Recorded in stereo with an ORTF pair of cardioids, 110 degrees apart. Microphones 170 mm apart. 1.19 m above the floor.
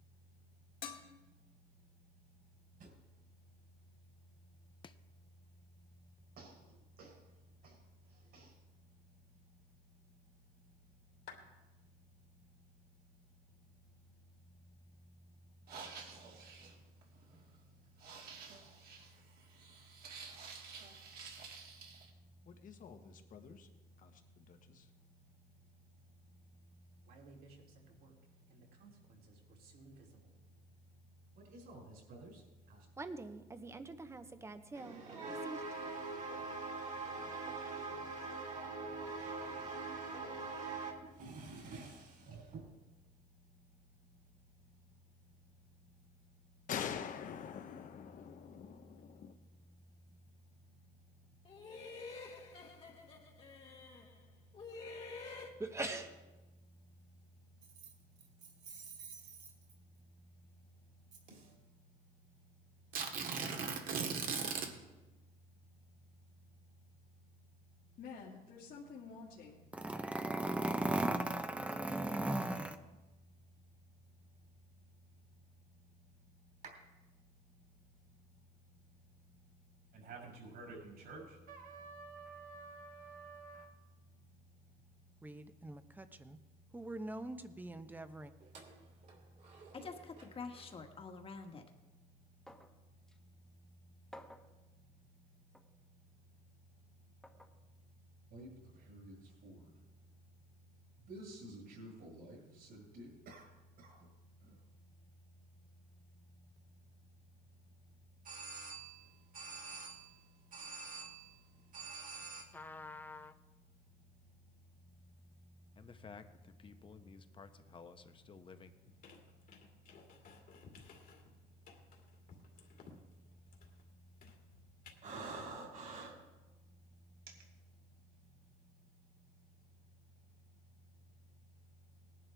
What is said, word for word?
What is all this, brothers? Asked the Duchess. Wily Bishop set to work, and the consequences were soon visible. What is all this, brothers? Asked One day, as he entered the house at Gad's Hill, he seemed... Man, there's something wanting. And haven't you heard it in church? Reed and McCutcheon, who were known to be endeavoring. I just cut the grass short all around it. Light of Harriet's Ford. This is a cheerful life, said Dick. And the fact that the people in these parts of Hellas are still living.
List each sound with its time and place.
0.8 s dishes clattering: 60° left, 1.9 m
2.8 s a drawer: 60° right, 4 m
4.8 s chopping: 30° left, 0.6 m
6.4 s footsteps: 70° right, 5.5 m
11.3 s a clap: 70° left, 3 m
15.7 s breathing: 65° right, 2.5 m
22.4 s a man speaking: 55° left, 1.4 m
27.1 s a man speaking: 70° right, 3.5 m
31.4 s a man speaking: 65° right, 6 m
33.0 s a woman speaking: 15° right, 0.9 m
34.8 s a bell: 45° right, 2.5 m
41.0 s a drawer: 60° right, 4 m
46.7 s a gunshot: 50° left, 0.9 m
51.5 s laughter: 40° left, 1.5 m
55.6 s a sneeze: 15° right, 1.4 m
57.6 s keys jangling: 50° right, 3.5 m
61.3 s a snare drum: 55° right, 3.5 m
62.9 s tearing paper: 60° right, 1.7 m
68.0 s a woman speaking: 65° left, 2.5 m
69.7 s a zipper: 10° right, 0.8 m
76.6 s a clap: 50° right, 3 m
79.9 s a man speaking: 70° right, 6 m
81.5 s a trumpet: 60° right, 1.5 m
85.2 s a woman speaking: 10° right, 0.8 m
88.4 s keys jangling: 50° right, 2.5 m
89.7 s a woman speaking: 35° left, 1.6 m
92.5 s a clink: straight ahead, 1.2 m
98.3 s a man speaking: 70° right, 7 m
103.2 s a cough: 65° right, 5.5 m
108.2 s a doorbell: 55° right, 2.5 m
112.5 s a trumpet: 10° left, 0.5 m
115.8 s a man speaking: 30° left, 1.0 m
118.8 s a squeak: 55° left, 2.5 m
125.0 s breathing: 55° right, 3 m
127.3 s a dropped coin: 70° right, 3 m